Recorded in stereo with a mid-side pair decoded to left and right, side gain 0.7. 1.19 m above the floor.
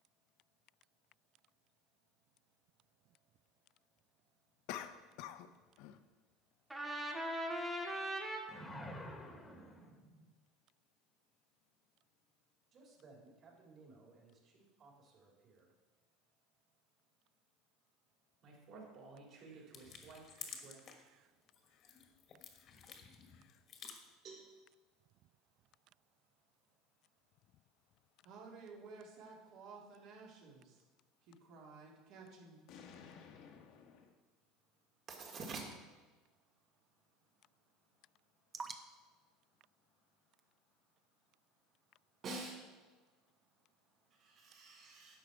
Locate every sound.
4.7 s a cough: 70° left, 0.8 m
6.7 s a trumpet: 15° right, 1.5 m
8.5 s a whoosh: 15° left, 1.4 m
12.7 s a man speaking: 45° right, 3.5 m
18.4 s a man speaking: 55° right, 3.5 m
19.7 s crushing: 40° left, 1.4 m
24.2 s a cowbell: 45° right, 4.5 m
28.2 s a woman speaking: 60° right, 2.5 m
32.7 s an explosion: 60° left, 1.2 m
35.1 s writing: 40° right, 1.7 m
38.5 s dripping: 25° right, 0.8 m
42.2 s a snare drum: 40° right, 3.5 m
44.1 s cutlery clinking: 55° right, 4 m